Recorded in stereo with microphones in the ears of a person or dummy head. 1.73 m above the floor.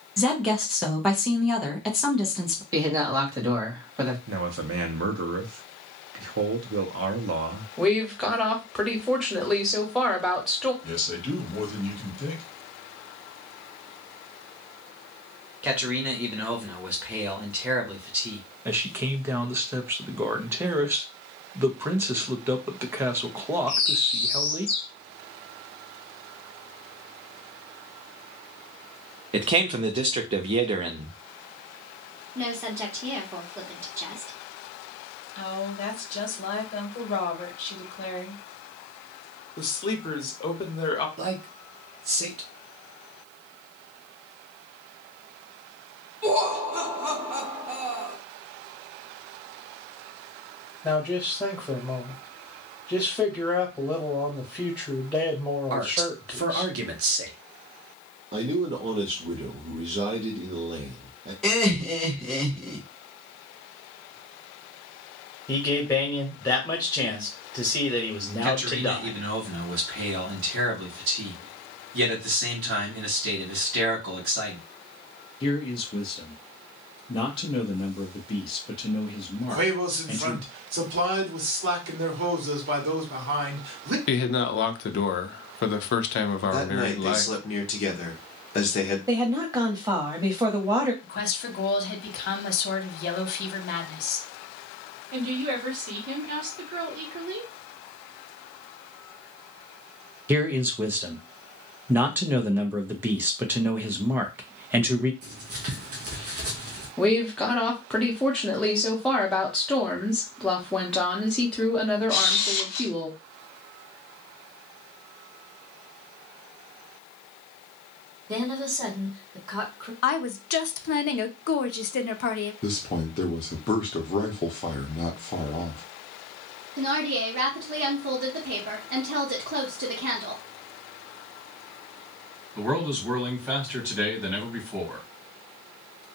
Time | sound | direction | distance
0.2 | a woman speaking | centre (ahead or behind) | 0.5 m
2.7 | a man speaking | 25° right (ahead or behind) | 1.1 m
4.3 | a man speaking | 80° right | 0.5 m
7.8 | a woman speaking | 5° left (ahead or behind) | 0.8 m
10.8 | a man speaking | 40° left (ahead or behind) | 1.3 m
15.6 | a man speaking | 5° right (ahead or behind) | 0.7 m
18.6 | a man speaking | 20° right (ahead or behind) | 0.6 m
23.7 | a bird | 40° left (ahead or behind) | 0.6 m
29.3 | a man speaking | 35° right (ahead or behind) | 0.5 m
32.4 | a woman speaking | 20° right (ahead or behind) | 1.3 m
35.4 | a woman speaking | 45° left (ahead or behind) | 1.3 m
39.6 | a woman speaking | 30° left (ahead or behind) | 0.7 m
41.2 | a man speaking | 45° right (ahead or behind) | 0.8 m
46.2 | laughter | 20° right (ahead or behind) | 1.4 m
50.8 | a man speaking | 15° left (ahead or behind) | 0.9 m
55.7 | a man speaking | 80° right | 0.8 m
58.3 | a man speaking | 30° right (ahead or behind) | 0.6 m
61.4 | laughter | centre (ahead or behind) | 1.3 m
65.5 | a man speaking | 20° left (ahead or behind) | 0.8 m
68.4 | a man speaking | 70° right (ahead or behind) | 1.3 m
75.4 | a man speaking | 25° left (ahead or behind) | 0.6 m
79.4 | a man speaking | 80° right | 1.2 m
84.1 | a man speaking | 65° left (ahead or behind) | 0.6 m
86.5 | a man speaking | 40° left (ahead or behind) | 0.8 m
89.1 | a woman speaking | 15° right (ahead or behind) | 0.7 m
91.0 | a woman speaking | 60° left (ahead or behind) | 1.1 m
95.1 | a woman speaking | 55° right (ahead or behind) | 1.3 m
100.3 | a man speaking | 15° right (ahead or behind) | 0.5 m
105.2 | writing | 50° right (ahead or behind) | 0.7 m
107.0 | a woman speaking | 5° left (ahead or behind) | 0.6 m
112.1 | a camera shutter | 55° left (ahead or behind) | 1.1 m
118.3 | a woman speaking | 25° right (ahead or behind) | 1.7 m
120.0 | a woman speaking | 60° left (ahead or behind) | 0.5 m
122.6 | a man speaking | 25° left (ahead or behind) | 0.6 m
126.8 | a woman speaking | 60° right (ahead or behind) | 0.7 m
132.6 | a man speaking | 20° right (ahead or behind) | 1.8 m